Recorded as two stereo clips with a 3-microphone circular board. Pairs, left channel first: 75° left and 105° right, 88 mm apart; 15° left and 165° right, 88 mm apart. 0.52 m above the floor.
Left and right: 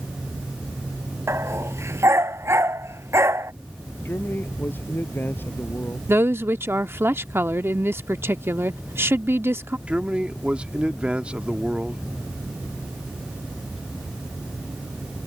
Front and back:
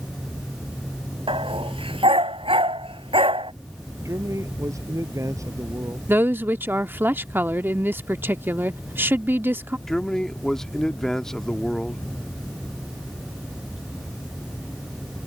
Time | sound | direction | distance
1.3 | a dog barking | 165° right | ?
4.0 | a man speaking | 140° left | ?
6.1 | a woman speaking | 130° right | ?
9.9 | a man speaking | 60° right | ?